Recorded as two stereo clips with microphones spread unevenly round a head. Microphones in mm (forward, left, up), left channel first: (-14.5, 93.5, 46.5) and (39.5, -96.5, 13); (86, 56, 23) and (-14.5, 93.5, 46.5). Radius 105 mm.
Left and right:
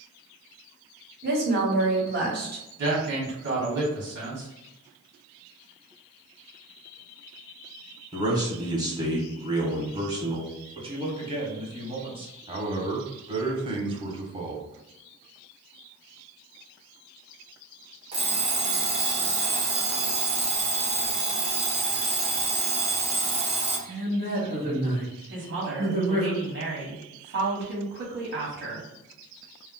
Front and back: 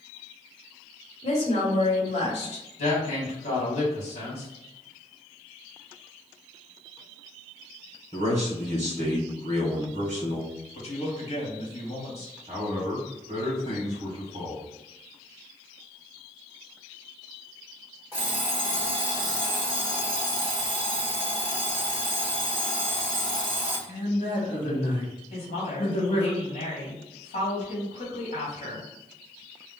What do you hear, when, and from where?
1.2 s a woman speaking: 35° right, 1.1 m
2.8 s a man speaking: 35° right, 1.2 m
8.1 s a man speaking: 145° right, 0.8 m
10.8 s a man speaking: 15° right, 1.1 m
12.5 s a man speaking: 140° right, 0.8 m
18.1 s an alarm clock: 140° right, 0.7 m
23.9 s a man speaking: 40° right, 0.8 m
25.3 s a woman speaking: 45° right, 1.2 m